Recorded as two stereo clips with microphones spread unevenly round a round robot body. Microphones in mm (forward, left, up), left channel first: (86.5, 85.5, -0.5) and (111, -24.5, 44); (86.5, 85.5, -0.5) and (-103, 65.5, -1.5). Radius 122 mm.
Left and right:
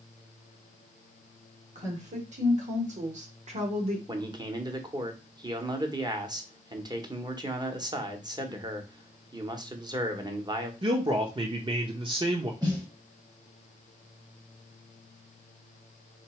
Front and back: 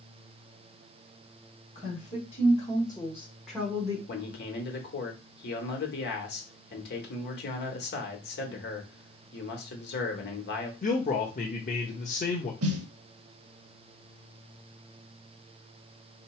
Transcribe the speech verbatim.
Conflicting counsels traveled the... When he came into the court, he unloaded the ass, and taking Morgiana aside, said to her, "You must observe an inviolate..." Veal broth may be made in the same way.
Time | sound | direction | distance
1.8 | a woman speaking | 55° right | 2.5 m
4.1 | a man speaking | 15° right | 1.3 m
10.8 | a man speaking | 25° right | 0.9 m
12.6 | a snare drum | 150° right | 0.6 m